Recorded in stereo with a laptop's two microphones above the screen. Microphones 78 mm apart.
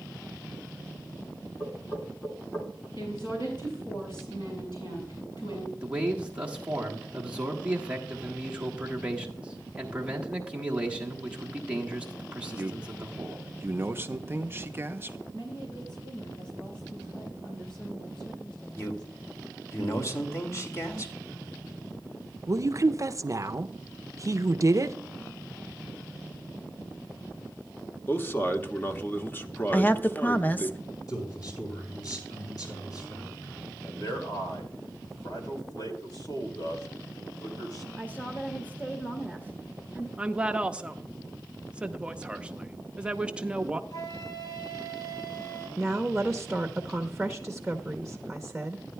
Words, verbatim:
They resorted to force in an attempt to end. The waves thus formed absorb the effect of the mutual perturbations and prevent an accumulation which would be dangerous to the persistence you, of the whole. You know something? She gasped. Many a good swimmer has lost his life under similar circumstances. You, you know something? She gasped. Will you confess now? He who did it? Both sides were not a little surprised. I have the promise. Told the stories unsatisfied. And their eye, a fragile flake of soul dust, flickers. I saw that I had stayed long enough. And I'm glad also, said the voice harshly, as I wish to know what. Now let us start upon fresh discoveries, I said.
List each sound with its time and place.
1.6 s knocking: 40° left (ahead or behind), 1.4 m
3.0 s a woman speaking: 80° left, 6.5 m
5.8 s a man speaking: 15° right (ahead or behind), 1.4 m
12.6 s a man speaking: 30° right (ahead or behind), 0.7 m
15.3 s a woman speaking: 85° left, 4 m
18.8 s a man speaking: 40° left (ahead or behind), 2.0 m
22.5 s a woman speaking: 45° right (ahead or behind), 0.5 m
28.1 s a man speaking: 25° left (ahead or behind), 1.0 m
29.7 s a woman speaking: 20° left (ahead or behind), 0.7 m
31.1 s a man speaking: 55° left (ahead or behind), 6 m
33.8 s a man speaking: 60° left (ahead or behind), 2.5 m
38.0 s a woman speaking: 20° left (ahead or behind), 1.4 m
40.2 s a woman speaking: 15° right (ahead or behind), 0.6 m
43.9 s a flute: 70° left (ahead or behind), 4.5 m
45.8 s a woman speaking: 5° right (ahead or behind), 0.8 m